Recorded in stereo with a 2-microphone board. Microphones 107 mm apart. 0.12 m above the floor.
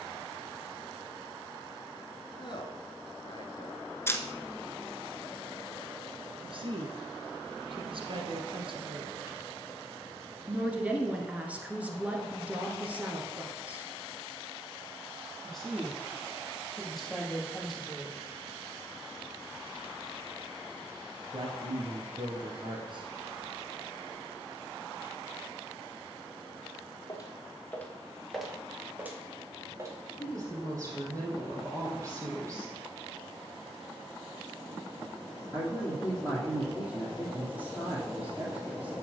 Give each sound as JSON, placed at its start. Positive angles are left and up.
{"t": 2.4, "sound": "a woman speaking", "side_deg": 45, "distance_m": 1.5}
{"t": 4.1, "sound": "a camera shutter", "side_deg": 25, "distance_m": 0.9}
{"t": 6.4, "sound": "a woman speaking", "side_deg": -55, "distance_m": 2.0}
{"t": 10.5, "sound": "a woman speaking", "side_deg": -15, "distance_m": 1.7}
{"t": 15.4, "sound": "a woman speaking", "side_deg": 0, "distance_m": 4.5}
{"t": 21.3, "sound": "a man speaking", "side_deg": -50, "distance_m": 2.5}
{"t": 27.1, "sound": "footsteps", "side_deg": 35, "distance_m": 2.0}
{"t": 30.2, "sound": "a woman speaking", "side_deg": -30, "distance_m": 5.0}
{"t": 35.5, "sound": "a man speaking", "side_deg": -15, "distance_m": 3.5}